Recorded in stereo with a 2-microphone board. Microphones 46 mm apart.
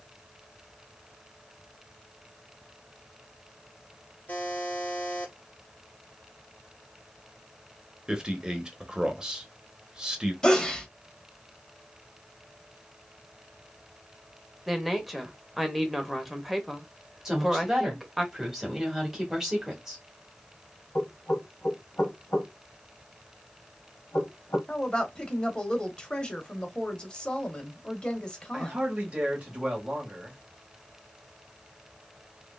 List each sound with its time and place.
4.3 s a buzzer: 30° left (ahead or behind), 1.3 m
8.1 s a man speaking: 15° right (ahead or behind), 1.1 m
10.4 s a sneeze: 15° left (ahead or behind), 1.1 m
14.7 s a woman speaking: centre (ahead or behind), 0.9 m
17.2 s a woman speaking: 10° right (ahead or behind), 2.0 m
20.9 s knocking: 45° left (ahead or behind), 1.2 m
24.7 s a woman speaking: 20° left (ahead or behind), 1.1 m
28.5 s a man speaking: 25° right (ahead or behind), 1.7 m